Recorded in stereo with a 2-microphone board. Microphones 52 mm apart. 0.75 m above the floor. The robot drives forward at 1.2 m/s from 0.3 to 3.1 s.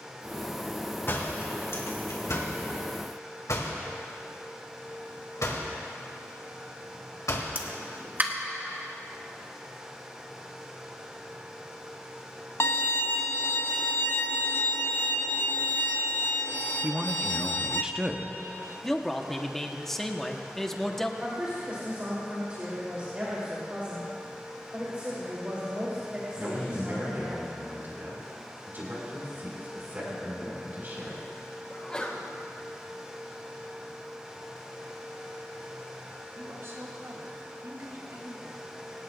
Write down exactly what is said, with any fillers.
He wanted to know how we stood. Veal broth may be made in the same way, and is more delicate. Our first Christmas on the frontier was ever so pleasant, but it certainly was most fixed. It was very happy to work with the seats the second and the to share. You are so clever.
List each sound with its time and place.
1.1 s a door slam: 50° left (ahead or behind), 3.5 m; by 7.5 s 80° left, 3 m
7.5 s a pop: 35° right (ahead or behind), 1.7 m
12.6 s a violin: 50° left (ahead or behind), 0.9 m
16.8 s a man speaking: 15° right (ahead or behind), 1.0 m
18.8 s a man speaking: 5° left (ahead or behind), 1.2 m
21.2 s a woman speaking: 30° right (ahead or behind), 3.5 m
26.4 s a man speaking: 40° right (ahead or behind), 6 m
31.7 s a sneeze: 20° left (ahead or behind), 3 m
36.4 s a woman speaking: 60° right (ahead or behind), 4.5 m